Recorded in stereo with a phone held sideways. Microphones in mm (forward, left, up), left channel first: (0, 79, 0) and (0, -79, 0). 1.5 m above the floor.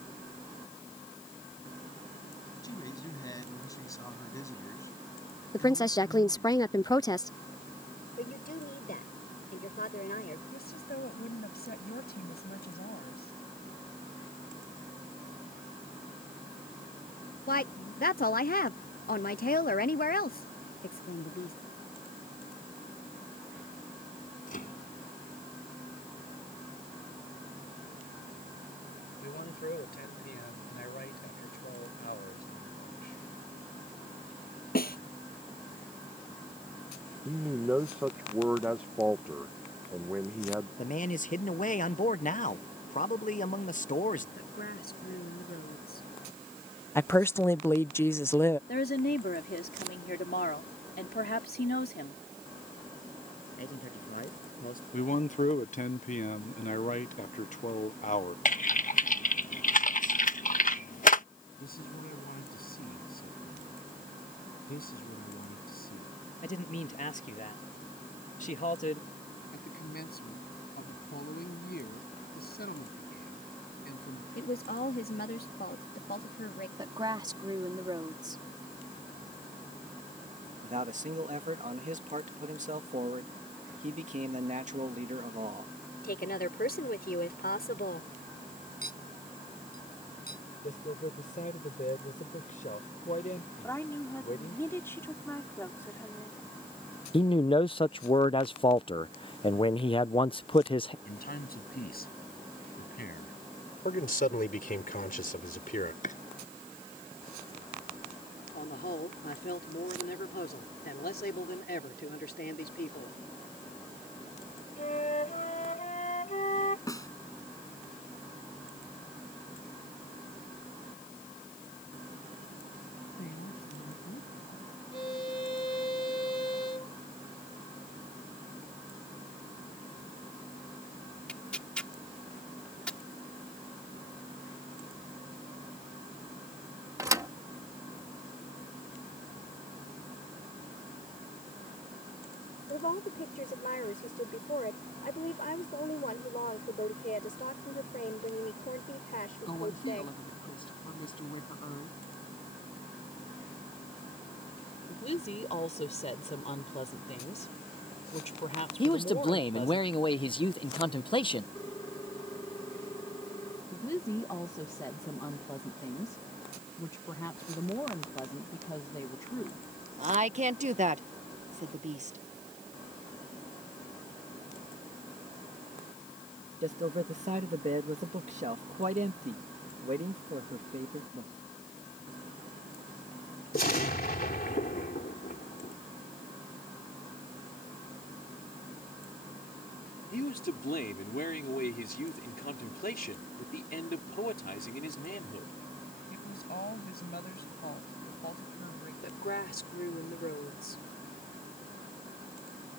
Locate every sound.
2.6 s a man speaking: 25° left (ahead or behind); by 6.5 s 15° left (ahead or behind)
5.5 s a woman speaking: 25° left (ahead or behind)
8.2 s a woman speaking: 65° left (ahead or behind)
10.5 s a woman speaking: 90° left
17.5 s a woman speaking: 70° left (ahead or behind)
24.5 s a microwave: 60° left (ahead or behind)
29.2 s a man speaking: 85° left
34.8 s a snare drum: 75° left (ahead or behind)
37.2 s a man speaking: 10° right (ahead or behind)
40.8 s a man speaking: 55° left (ahead or behind)
44.4 s a woman speaking: 80° left
47.0 s a woman speaking: 15° left (ahead or behind)
48.7 s a woman speaking: 85° left
53.6 s a man speaking: 60° left (ahead or behind)
54.9 s a man speaking: 55° left (ahead or behind)
58.5 s typing on a keyboard: 55° left (ahead or behind)
61.6 s a man speaking: 70° left (ahead or behind)
66.4 s a man speaking: 55° left (ahead or behind)
69.5 s a man speaking: 80° left
74.3 s a woman speaking: 75° left (ahead or behind)
76.8 s a woman speaking: 25° right (ahead or behind)
80.6 s a man speaking: 50° right (ahead or behind)
86.0 s a woman speaking: 80° left
88.8 s a clink: 75° left (ahead or behind)
90.6 s a man speaking: 55° left (ahead or behind)
93.6 s a woman speaking: 15° left (ahead or behind)
97.1 s a man speaking: 35° left (ahead or behind)
101.0 s a man speaking: 75° left (ahead or behind)
103.8 s a man speaking: 65° left (ahead or behind)
106.0 s chopping: 55° left (ahead or behind)
108.5 s a man speaking: 80° left
114.8 s a flute: 50° left (ahead or behind)
116.9 s a snare drum: 20° left (ahead or behind)
123.2 s a woman speaking: 75° left (ahead or behind)
124.9 s a violin: 35° left (ahead or behind)
131.3 s tearing paper: 5° left (ahead or behind)
137.0 s a thud: 20° right (ahead or behind)
142.7 s a woman speaking: 60° left (ahead or behind)
149.5 s a woman speaking: 35° left (ahead or behind)
154.9 s a woman speaking: 45° left (ahead or behind)
158.8 s a man speaking: 35° left (ahead or behind)
161.6 s a ringtone: 25° left (ahead or behind)
163.7 s a woman speaking: 20° left (ahead or behind)
170.0 s a woman speaking: 50° right (ahead or behind)
176.6 s a man speaking: 50° right (ahead or behind)
183.5 s an explosion: 70° left (ahead or behind)
190.1 s a man speaking: 75° left (ahead or behind)
196.1 s a woman speaking: 80° left
199.0 s a woman speaking: 90° left